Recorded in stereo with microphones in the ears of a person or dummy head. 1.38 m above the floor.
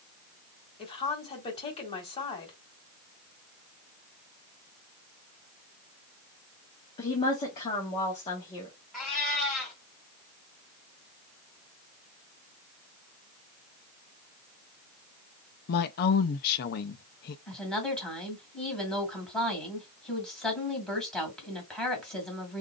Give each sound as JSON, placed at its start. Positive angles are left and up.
{"t": 0.8, "sound": "a woman speaking", "side_deg": 30, "distance_m": 1.8}
{"t": 7.0, "sound": "a woman speaking", "side_deg": 30, "distance_m": 1.1}
{"t": 8.9, "sound": "a cat meowing", "side_deg": 0, "distance_m": 1.4}
{"t": 15.7, "sound": "a woman speaking", "side_deg": 55, "distance_m": 0.5}
{"t": 17.5, "sound": "a woman speaking", "side_deg": 5, "distance_m": 2.0}